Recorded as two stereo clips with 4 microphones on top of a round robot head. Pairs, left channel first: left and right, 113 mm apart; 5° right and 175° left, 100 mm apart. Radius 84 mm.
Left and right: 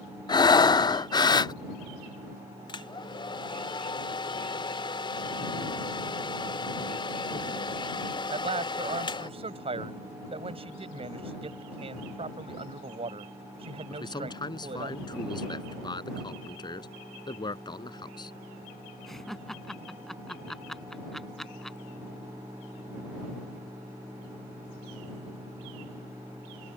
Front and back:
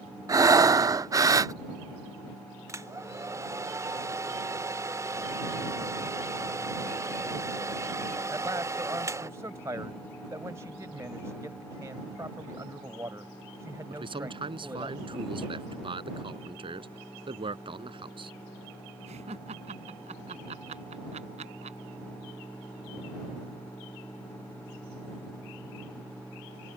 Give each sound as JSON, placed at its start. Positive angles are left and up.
{"t": 0.3, "sound": "breathing", "azimuth_deg": 130}
{"t": 2.7, "sound": "a hair dryer", "azimuth_deg": 125}
{"t": 8.3, "sound": "a man speaking", "azimuth_deg": -120}
{"t": 13.9, "sound": "a man speaking", "azimuth_deg": 140}
{"t": 19.1, "sound": "laughter", "azimuth_deg": 175}